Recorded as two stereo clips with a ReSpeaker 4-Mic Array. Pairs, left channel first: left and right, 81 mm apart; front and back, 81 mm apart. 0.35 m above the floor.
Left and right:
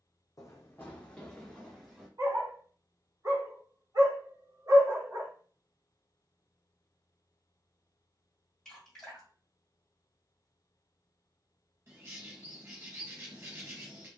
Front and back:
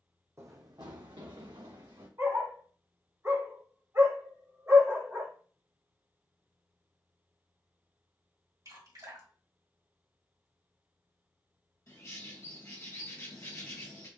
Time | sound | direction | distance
0.4 | running footsteps | 130° left | 0.8 m
2.2 | a dog barking | 130° right | 1.7 m
8.7 | dripping | 175° left | 2 m
11.9 | a bird | 40° right | 1.5 m